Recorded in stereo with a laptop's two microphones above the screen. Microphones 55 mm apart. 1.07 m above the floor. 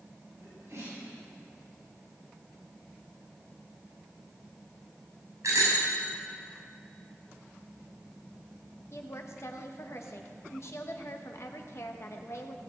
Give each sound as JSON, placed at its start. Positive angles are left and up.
{"t": 0.4, "sound": "a sneeze", "side_deg": -55, "distance_m": 6.0}
{"t": 5.4, "sound": "a bicycle bell", "side_deg": -85, "distance_m": 5.5}
{"t": 8.9, "sound": "a woman speaking", "side_deg": 55, "distance_m": 1.1}